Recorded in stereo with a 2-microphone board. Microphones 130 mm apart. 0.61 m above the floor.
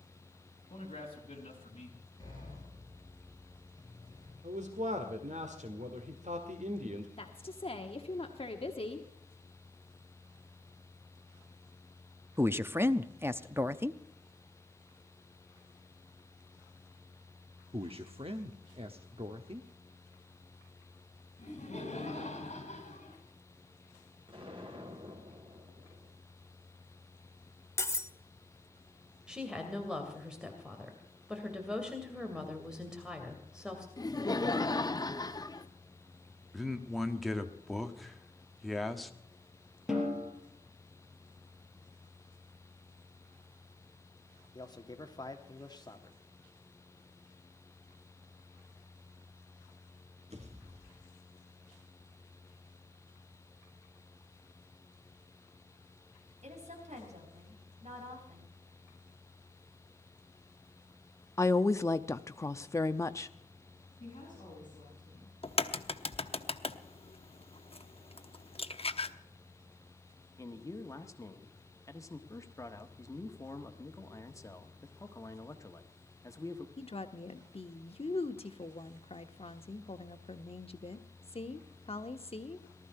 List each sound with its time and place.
0.7 s a man speaking: 45° left (ahead or behind), 3.5 m
2.2 s a sliding door: 35° left (ahead or behind), 5 m
4.4 s a man speaking: 65° right (ahead or behind), 1.7 m
7.2 s a woman speaking: 45° left (ahead or behind), 1.2 m
12.4 s a man speaking: 20° right (ahead or behind), 0.6 m
17.7 s a man speaking: 45° right (ahead or behind), 1.0 m
21.4 s laughter: 60° left (ahead or behind), 5 m
24.3 s an explosion: 45° right (ahead or behind), 2.5 m
27.8 s cutlery clinking: 20° left (ahead or behind), 1.0 m
29.3 s a woman speaking: 5° right (ahead or behind), 2.5 m
34.0 s laughter: 30° left (ahead or behind), 0.8 m
36.5 s a man speaking: centre (ahead or behind), 1.3 m
39.9 s a snare drum: 5° right (ahead or behind), 5 m
44.5 s a man speaking: 30° left (ahead or behind), 1.5 m
50.3 s a pop: 55° right (ahead or behind), 4 m
56.4 s a woman speaking: 60° right (ahead or behind), 5 m
61.4 s a woman speaking: 20° left (ahead or behind), 0.5 m
64.0 s a woman speaking: 35° left (ahead or behind), 7 m
65.4 s a crack: 50° left (ahead or behind), 0.9 m
70.4 s a man speaking: 25° left (ahead or behind), 1.4 m
76.8 s a woman speaking: 50° left (ahead or behind), 1.1 m